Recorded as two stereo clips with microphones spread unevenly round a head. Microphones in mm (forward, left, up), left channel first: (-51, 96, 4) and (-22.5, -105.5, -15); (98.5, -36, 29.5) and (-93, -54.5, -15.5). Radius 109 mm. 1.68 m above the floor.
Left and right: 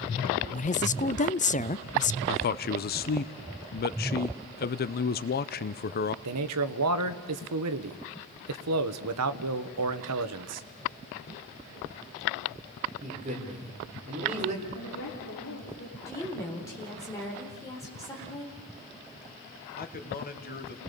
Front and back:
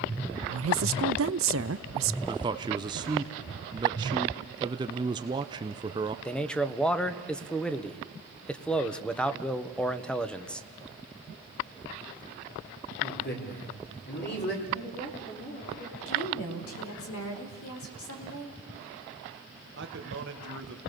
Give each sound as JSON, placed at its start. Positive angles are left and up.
{"t": 0.5, "sound": "a woman speaking", "azimuth_deg": 150, "distance_m": 0.5}
{"t": 2.3, "sound": "a man speaking", "azimuth_deg": 110, "distance_m": 0.6}
{"t": 6.2, "sound": "a man speaking", "azimuth_deg": -75, "distance_m": 1.2}
{"t": 13.0, "sound": "a man speaking", "azimuth_deg": -25, "distance_m": 5.0}
{"t": 14.7, "sound": "a woman speaking", "azimuth_deg": 65, "distance_m": 4.0}
{"t": 16.1, "sound": "a woman speaking", "azimuth_deg": 20, "distance_m": 4.5}
{"t": 19.8, "sound": "a man speaking", "azimuth_deg": 145, "distance_m": 2.0}